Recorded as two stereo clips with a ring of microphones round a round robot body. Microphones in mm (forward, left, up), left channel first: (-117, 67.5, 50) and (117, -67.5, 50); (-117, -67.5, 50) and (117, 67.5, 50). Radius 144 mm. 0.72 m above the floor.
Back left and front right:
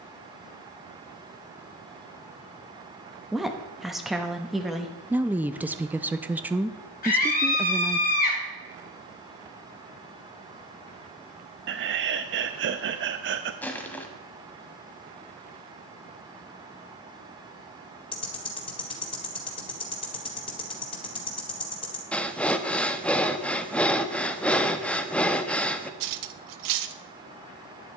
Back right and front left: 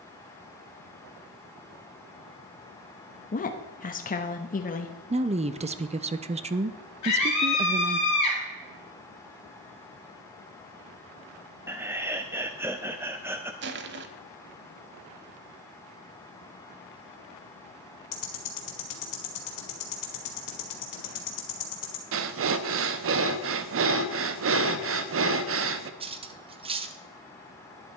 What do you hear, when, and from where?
3.3 s a woman speaking: 120° right, 1.0 m
5.1 s a woman speaking: 45° left, 0.6 m
7.0 s a scream: 155° right, 2.5 m
11.7 s laughter: 50° right, 0.6 m
13.6 s crushing: 65° left, 0.7 m
18.1 s ticking: 140° right, 2 m
22.1 s breathing: 65° left, 0.7 m
26.0 s cutlery clinking: 40° right, 0.7 m